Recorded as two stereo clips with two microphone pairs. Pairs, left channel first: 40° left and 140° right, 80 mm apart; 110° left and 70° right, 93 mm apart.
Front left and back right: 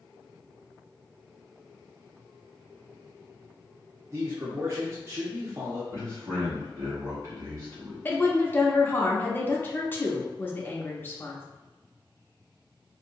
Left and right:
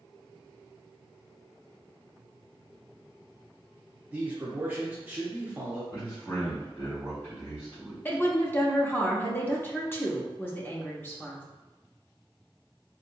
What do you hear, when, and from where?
4.1 s a man speaking: 125° right, 0.7 m
5.9 s a man speaking: straight behind, 1.7 m
8.1 s a woman speaking: 65° left, 0.6 m